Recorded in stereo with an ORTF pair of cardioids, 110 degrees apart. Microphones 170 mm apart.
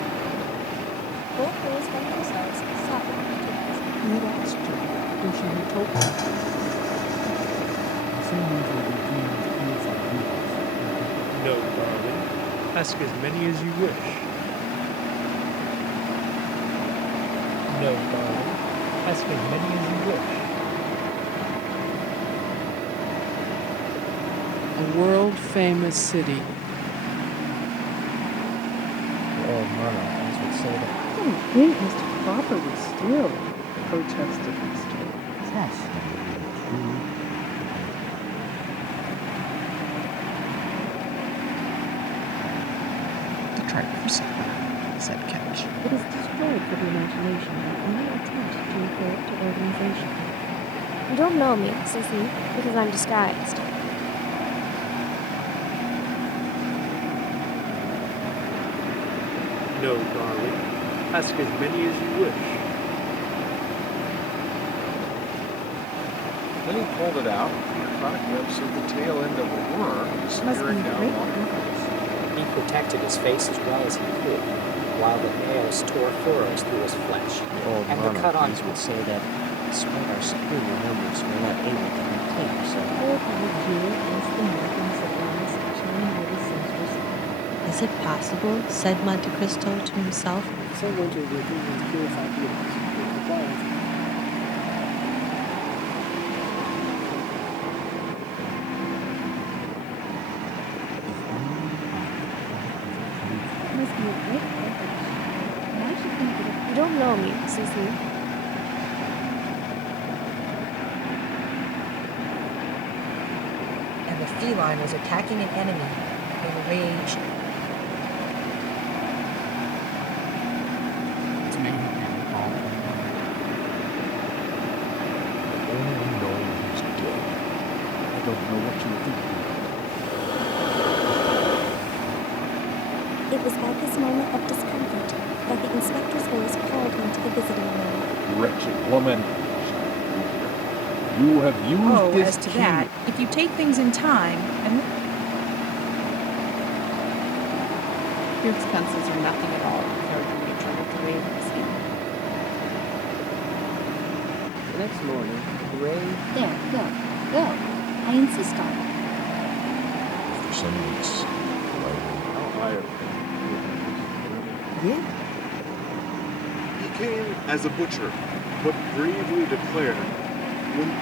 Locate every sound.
1.4 s a woman speaking: 35° left
4.0 s a woman speaking: 25° left
6.0 s a drill: 25° left
8.1 s a man speaking: 15° left
11.3 s a woman speaking: 60° right
17.7 s a woman speaking: 45° right
24.8 s a woman speaking: 45° right
29.4 s a man speaking: 30° right
31.0 s a woman speaking: 5° left
35.4 s a man speaking: 40° right
43.6 s a woman speaking: 65° right
45.8 s a woman speaking: 60° right
51.1 s a woman speaking: 25° left
59.7 s a woman speaking: 10° right
66.7 s a man speaking: 10° left
70.3 s a woman speaking: 15° right
72.4 s a man speaking: 60° right
77.5 s a man speaking: 25° right
83.0 s a woman speaking: 30° right
87.7 s a woman speaking: 5° right
90.7 s a man speaking: 30° left
101.1 s a man speaking: 45° right
103.6 s a woman speaking: 50° right
106.7 s a woman speaking: 40° right
114.1 s a woman speaking: 65° right
121.5 s a man speaking: 70° right
125.5 s a man speaking: 30° left
128.1 s a man speaking: 30° left
129.9 s breathing: 30° left
133.3 s a woman speaking: 35° left
138.3 s a man speaking: 10° right
141.9 s a woman speaking: 65° right
148.4 s a woman speaking: 40° left
154.7 s a man speaking: 25° right
156.3 s a woman speaking: 30° right
160.3 s a man speaking: 35° right
162.3 s a man speaking: 35° right
164.8 s a man speaking: 65° left
166.8 s a man speaking: 5° left